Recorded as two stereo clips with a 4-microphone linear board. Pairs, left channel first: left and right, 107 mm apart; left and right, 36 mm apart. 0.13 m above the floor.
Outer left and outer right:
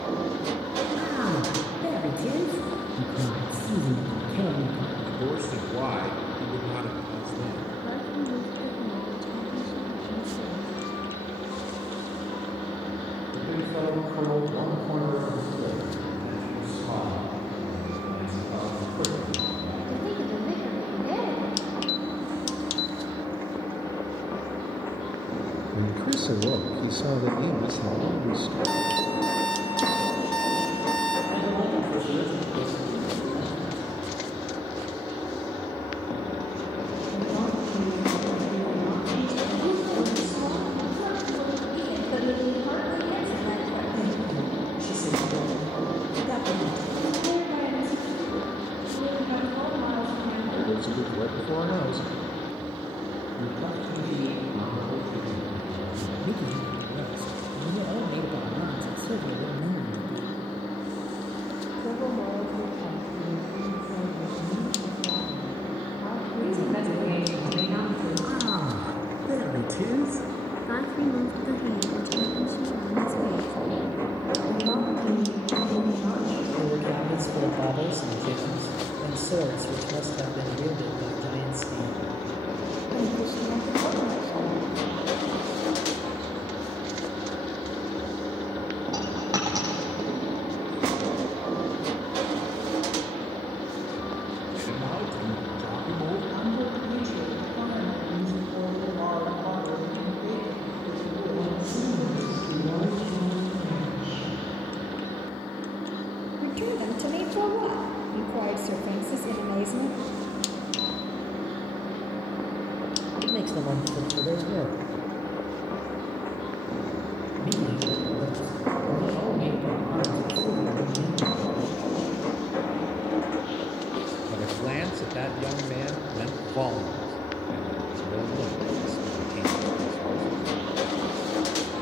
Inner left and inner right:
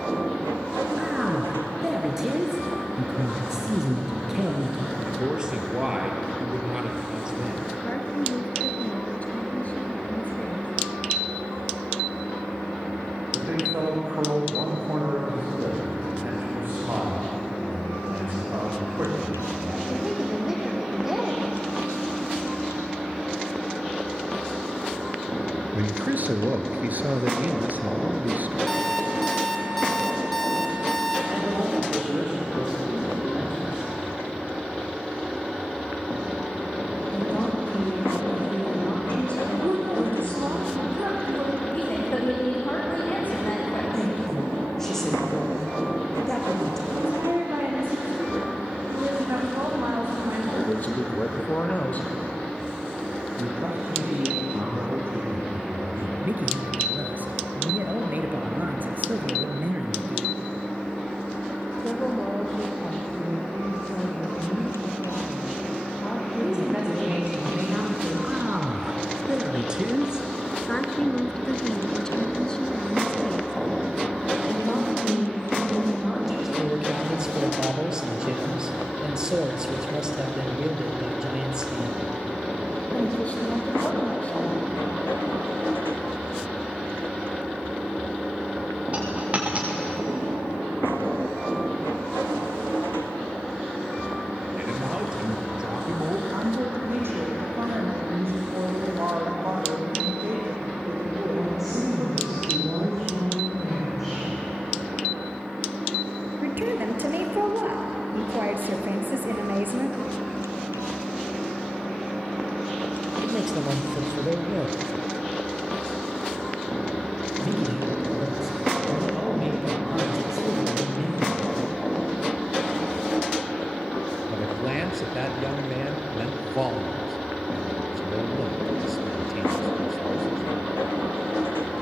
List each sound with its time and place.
1.0 s a man speaking: 10° right (ahead or behind), 2.5 m
5.0 s a man speaking: 20° right (ahead or behind), 3.5 m
7.8 s a woman speaking: 40° left (ahead or behind), 1.8 m
13.3 s a man speaking: 60° right (ahead or behind), 8.5 m
19.9 s a woman speaking: 10° right (ahead or behind), 6 m
25.7 s a man speaking: 50° right (ahead or behind), 1.8 m
28.7 s an alarm clock: 5° left (ahead or behind), 2.5 m
31.3 s a man speaking: 25° right (ahead or behind), 9.5 m
37.1 s a woman speaking: 35° left (ahead or behind), 7.5 m
39.6 s a woman speaking: 65° right (ahead or behind), 5.5 m
41.6 s a woman speaking: 45° left (ahead or behind), 8 m
43.9 s a woman speaking: 10° left (ahead or behind), 6.5 m
46.9 s a woman speaking: 75° right (ahead or behind), 9 m
50.4 s a man speaking: 40° left (ahead or behind), 3.5 m
53.4 s a man speaking: 75° right (ahead or behind), 5 m
56.2 s a man speaking: 50° right (ahead or behind), 2.5 m
61.8 s a woman speaking: 20° left (ahead or behind), 3 m
66.4 s a woman speaking: 20° right (ahead or behind), 8 m
68.2 s a man speaking: 20° right (ahead or behind), 2.0 m
70.7 s a woman speaking: 20° left (ahead or behind), 1.5 m
74.5 s a woman speaking: 10° right (ahead or behind), 7 m
76.6 s a man speaking: 20° right (ahead or behind), 3 m
82.9 s a woman speaking: 35° left (ahead or behind), 4 m
88.9 s a dropped coin: 35° right (ahead or behind), 4.5 m
94.5 s a man speaking: 25° right (ahead or behind), 2.5 m
96.3 s a woman speaking: 75° right (ahead or behind), 5.5 m
101.4 s a woman speaking: 10° right (ahead or behind), 6.5 m
106.4 s a woman speaking: 60° right (ahead or behind), 2.5 m
113.2 s a man speaking: 10° right (ahead or behind), 2.5 m
117.4 s a man speaking: 15° right (ahead or behind), 4 m
124.3 s a man speaking: 5° right (ahead or behind), 1.9 m